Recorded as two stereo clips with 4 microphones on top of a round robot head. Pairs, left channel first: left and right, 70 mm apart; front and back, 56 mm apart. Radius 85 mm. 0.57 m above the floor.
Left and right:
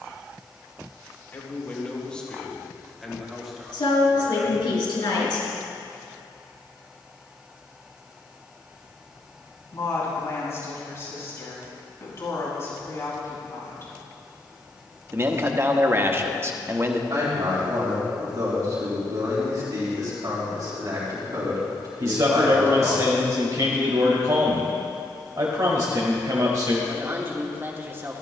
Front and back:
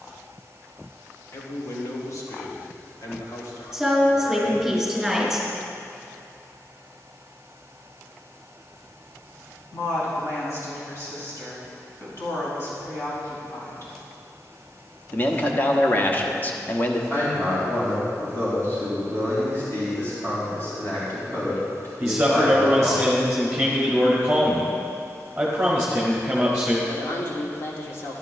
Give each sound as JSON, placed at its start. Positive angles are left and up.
{"t": 1.3, "sound": "a man speaking", "azimuth_deg": 30, "distance_m": 2.0}
{"t": 3.7, "sound": "a woman speaking", "azimuth_deg": 90, "distance_m": 4.0}
{"t": 9.7, "sound": "a woman speaking", "azimuth_deg": 40, "distance_m": 4.5}
{"t": 15.1, "sound": "a man speaking", "azimuth_deg": -50, "distance_m": 1.1}
{"t": 17.1, "sound": "a man speaking", "azimuth_deg": -50, "distance_m": 3.5}
{"t": 22.0, "sound": "a man speaking", "azimuth_deg": -105, "distance_m": 1.4}
{"t": 26.9, "sound": "a woman speaking", "azimuth_deg": -35, "distance_m": 1.6}